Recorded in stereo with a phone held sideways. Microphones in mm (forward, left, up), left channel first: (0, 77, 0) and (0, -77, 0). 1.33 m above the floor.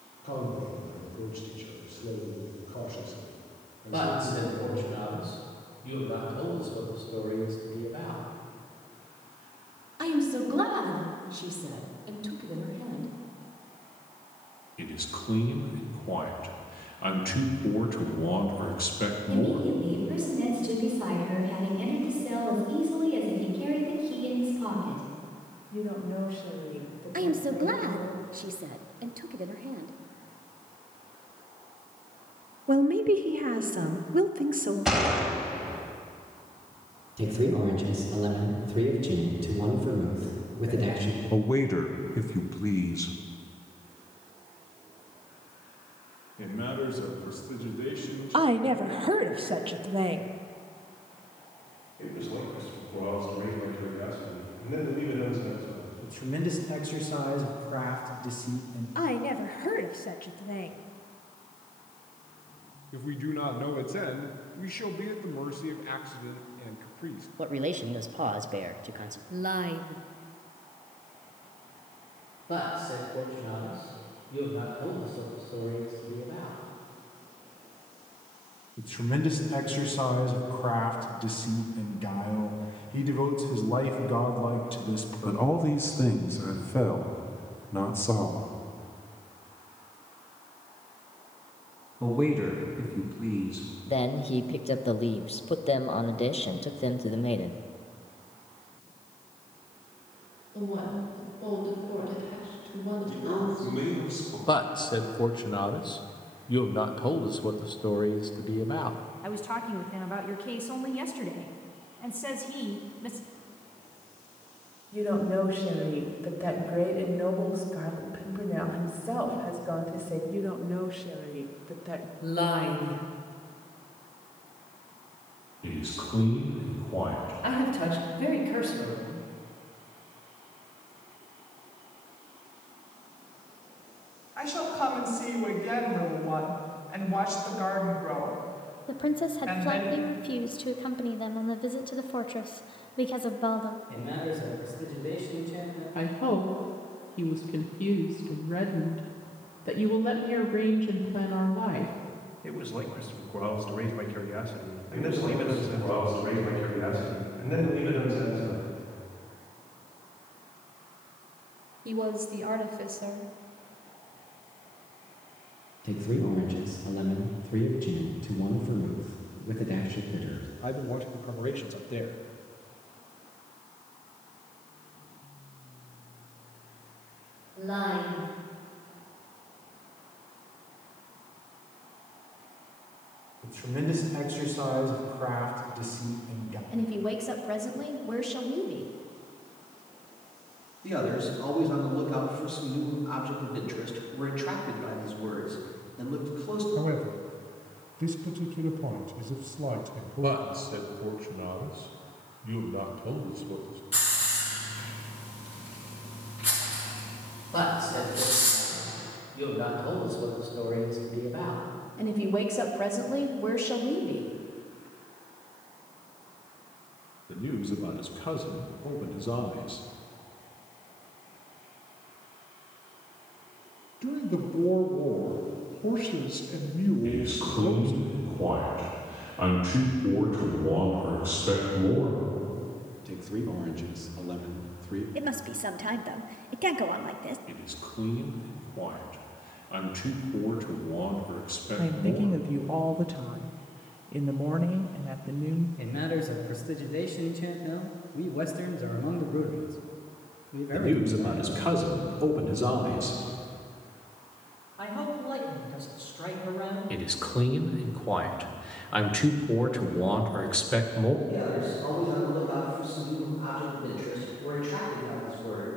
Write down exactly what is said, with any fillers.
congregated and approached each other slowly, cautiously. But, said Fortunatus, you have not told us what the story is to be about. I am so glad, she said, and took it in her hand. It is clean and quiet. I'm too poor to want or expect more. Immediately, a person that stood beside her, having entered the cell as easily as if he carried the key in his pocket. You don't know, Cherie. I am so glad, she said, and took it in her hand. Well, maybe he has some. We'll think so. Take three oranges, a lemon, three of gin, to one vermouth, with a dash of... A waiter, if you please. In matters of prestigitation... I never heard of such a thing. It was like this before I was raised by curiosity, and then to leave it unsatisfied. A tremendous exercise of craft, deceit, and... I never heard of such a thing. If we do not know its end, we shall be at the mercy of accident and caprice. What relation does pause bear to consequence? Life. But, said Fortunatus, you have not told us what the story is to be about. With tremendous exercise of craft, deceit, and guile, he devotes his life godlike to this. But all these things I fell, not saw. A waiter, if you please. Then he picked up the leaves, put them on a dish, and took them to the maiden. One old port attached to one glass. But, said Fortunatus, you have not told us what the story is to be about. I was talking with him about your case only yesterday, and says he, Miss... You don't know, Cherie, but that great and noble Scarlet Pimpernel himself has gone to say, you don't know, Cherie, but that line. It is clean and quiet. I have touched very cursorily. I shall come and see you again, little one, and watch the garden grow. The princess had and flatly then... refused to accompany them on the visit to the fortress because of Baldo. In matters of prestigitation, enchantment, I hope he was confused and reddened, that you will let me arrange and plan our life. It was like Christopher Quarles to raise my curiosity, and then to leave it unsatisfied. Quarles to raise my curiosity, and then to leave it unsatisfied. He was the artificer. Take three oranges, a lemon, three of gin, to one vermouth, with a dash of bitter. I've been watching the preparations up there. Lime. A tremendous exercise of craft, deceit, and guile. And if he wakes up presently, where shall we be? The others, always on the lookout for some new object of interest, were attracted by these words and looked closely. However, this particular point is of slight importance. But, said Fortunatus, you have not told us what this. But, said Fortunatus, you have not told us what the story is to be about. And if he wakes up presently, where shall we be? The news about his cousin opened his eyes. During the Boer War, horses and mules... It is clean and quiet. I'm too poor to want or expect more. Take three oranges, a lemon, three... It must be some time, though. It can't go on like this. It is clean and quiet. I'm too poor to want or expect more. I'm thinking of you all the time. In the morning and at the noon. In matters of prestigitation, Champnell, we Westerns are among the Bruderans. The news about his cousin opened his eyes. I hope lightning doesn't strike around. It is clean and quiet. I'm too poor to want or expect more. The others, always on the lookout for some new object of interest, were attracted by this word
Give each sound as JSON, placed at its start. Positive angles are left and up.
{"t": 0.2, "sound": "a man speaking", "side_deg": 85, "distance_m": 4.5}
{"t": 3.9, "sound": "a man speaking", "side_deg": 85, "distance_m": 5.0}
{"t": 10.0, "sound": "a woman speaking", "side_deg": -30, "distance_m": 2.0}
{"t": 14.8, "sound": "a man speaking", "side_deg": 80, "distance_m": 1.7}
{"t": 19.3, "sound": "a woman speaking", "side_deg": -10, "distance_m": 4.0}
{"t": 25.7, "sound": "a woman speaking", "side_deg": 65, "distance_m": 2.5}
{"t": 27.1, "sound": "a woman speaking", "side_deg": -65, "distance_m": 0.7}
{"t": 32.7, "sound": "a woman speaking", "side_deg": -65, "distance_m": 0.7}
{"t": 34.9, "sound": "a gunshot", "side_deg": -5, "distance_m": 2.0}
{"t": 37.2, "sound": "a man speaking", "side_deg": -40, "distance_m": 3.0}
{"t": 41.3, "sound": "a man speaking", "side_deg": 20, "distance_m": 0.7}
{"t": 46.4, "sound": "a man speaking", "side_deg": 75, "distance_m": 2.0}
{"t": 48.3, "sound": "a woman speaking", "side_deg": -35, "distance_m": 0.7}
{"t": 52.0, "sound": "a man speaking", "side_deg": 80, "distance_m": 3.5}
{"t": 56.0, "sound": "a man speaking", "side_deg": 60, "distance_m": 2.0}
{"t": 59.0, "sound": "a woman speaking", "side_deg": 70, "distance_m": 0.8}
{"t": 62.9, "sound": "a man speaking", "side_deg": 85, "distance_m": 0.9}
{"t": 67.4, "sound": "a man speaking", "side_deg": -55, "distance_m": 0.6}
{"t": 69.3, "sound": "a woman speaking", "side_deg": -65, "distance_m": 0.5}
{"t": 72.5, "sound": "a man speaking", "side_deg": 85, "distance_m": 2.5}
{"t": 78.8, "sound": "a man speaking", "side_deg": 35, "distance_m": 1.5}
{"t": 85.2, "sound": "a man speaking", "side_deg": 15, "distance_m": 0.9}
{"t": 92.0, "sound": "a man speaking", "side_deg": -5, "distance_m": 1.6}
{"t": 93.9, "sound": "a man speaking", "side_deg": 45, "distance_m": 0.6}
{"t": 100.5, "sound": "a woman speaking", "side_deg": 70, "distance_m": 5.5}
{"t": 103.0, "sound": "a man speaking", "side_deg": 45, "distance_m": 4.0}
{"t": 104.5, "sound": "a man speaking", "side_deg": 30, "distance_m": 0.8}
{"t": 109.2, "sound": "a woman speaking", "side_deg": 10, "distance_m": 0.9}
{"t": 114.9, "sound": "a woman speaking", "side_deg": 15, "distance_m": 2.0}
{"t": 120.3, "sound": "a woman speaking", "side_deg": 0, "distance_m": 1.1}
{"t": 122.2, "sound": "a woman speaking", "side_deg": 85, "distance_m": 1.6}
{"t": 125.6, "sound": "a man speaking", "side_deg": 35, "distance_m": 1.9}
{"t": 127.4, "sound": "a man speaking", "side_deg": 65, "distance_m": 3.0}
{"t": 134.4, "sound": "a woman speaking", "side_deg": 20, "distance_m": 3.0}
{"t": 138.9, "sound": "a woman speaking", "side_deg": 35, "distance_m": 0.6}
{"t": 143.9, "sound": "a man speaking", "side_deg": 65, "distance_m": 4.5}
{"t": 145.9, "sound": "a woman speaking", "side_deg": 55, "distance_m": 0.8}
{"t": 152.4, "sound": "a man speaking", "side_deg": 10, "distance_m": 1.9}
{"t": 154.9, "sound": "a man speaking", "side_deg": 45, "distance_m": 5.5}
{"t": 161.8, "sound": "a woman speaking", "side_deg": -75, "distance_m": 1.0}
{"t": 165.8, "sound": "a man speaking", "side_deg": 65, "distance_m": 1.2}
{"t": 170.6, "sound": "a man speaking", "side_deg": 50, "distance_m": 1.1}
{"t": 177.6, "sound": "a woman speaking", "side_deg": 0, "distance_m": 5.0}
{"t": 183.4, "sound": "a man speaking", "side_deg": -15, "distance_m": 3.5}
{"t": 186.7, "sound": "a woman speaking", "side_deg": 0, "distance_m": 1.7}
{"t": 190.8, "sound": "a man speaking", "side_deg": 5, "distance_m": 3.5}
{"t": 196.8, "sound": "a man speaking", "side_deg": -60, "distance_m": 0.9}
{"t": 200.2, "sound": "a man speaking", "side_deg": -70, "distance_m": 1.0}
{"t": 203.9, "sound": "a hiss", "side_deg": 45, "distance_m": 5.0}
{"t": 207.5, "sound": "a man speaking", "side_deg": 25, "distance_m": 4.5}
{"t": 212.0, "sound": "a woman speaking", "side_deg": 20, "distance_m": 1.7}
{"t": 217.3, "sound": "a man speaking", "side_deg": 35, "distance_m": 1.0}
{"t": 224.0, "sound": "a man speaking", "side_deg": 75, "distance_m": 1.8}
{"t": 227.0, "sound": "a man speaking", "side_deg": -15, "distance_m": 2.5}
{"t": 233.1, "sound": "a man speaking", "side_deg": 0, "distance_m": 2.5}
{"t": 235.2, "sound": "a woman speaking", "side_deg": -65, "distance_m": 0.6}
{"t": 237.5, "sound": "a man speaking", "side_deg": 70, "distance_m": 1.7}
{"t": 241.8, "sound": "a woman speaking", "side_deg": -15, "distance_m": 0.5}
{"t": 245.8, "sound": "a man speaking", "side_deg": 70, "distance_m": 1.2}
{"t": 250.7, "sound": "a man speaking", "side_deg": -20, "distance_m": 2.5}
{"t": 254.8, "sound": "a man speaking", "side_deg": 35, "distance_m": 3.5}
{"t": 256.9, "sound": "a man speaking", "side_deg": 5, "distance_m": 1.4}
{"t": 261.3, "sound": "a man speaking", "side_deg": 60, "distance_m": 4.0}